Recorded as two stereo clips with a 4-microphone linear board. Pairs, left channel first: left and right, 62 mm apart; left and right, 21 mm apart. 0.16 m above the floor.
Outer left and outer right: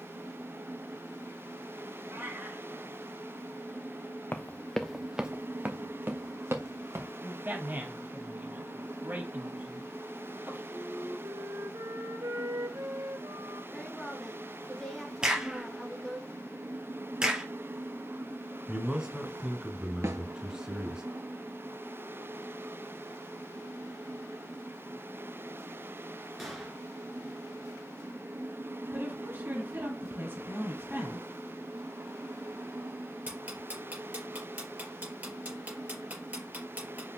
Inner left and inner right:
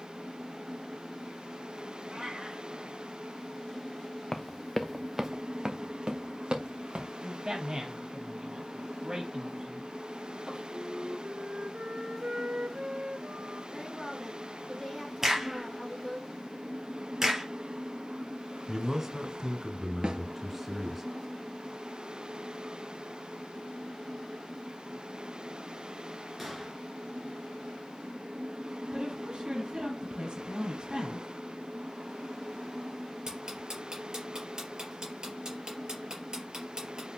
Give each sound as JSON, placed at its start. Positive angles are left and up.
{"t": 2.1, "sound": "a cat meowing", "side_deg": -35, "distance_m": 4.0}
{"t": 4.3, "sound": "running footsteps", "side_deg": 30, "distance_m": 0.9}
{"t": 7.2, "sound": "a man speaking", "side_deg": -30, "distance_m": 4.5}
{"t": 10.7, "sound": "a flute", "side_deg": -65, "distance_m": 1.1}
{"t": 13.7, "sound": "a woman speaking", "side_deg": 5, "distance_m": 2.5}
{"t": 15.2, "sound": "a crack", "side_deg": -15, "distance_m": 2.5}
{"t": 18.7, "sound": "a man speaking", "side_deg": -10, "distance_m": 1.5}
{"t": 20.0, "sound": "a snare drum", "side_deg": -45, "distance_m": 1.2}
{"t": 26.4, "sound": "a gunshot", "side_deg": -5, "distance_m": 3.0}
{"t": 28.9, "sound": "a woman speaking", "side_deg": -35, "distance_m": 5.0}
{"t": 33.3, "sound": "ticking", "side_deg": -25, "distance_m": 4.0}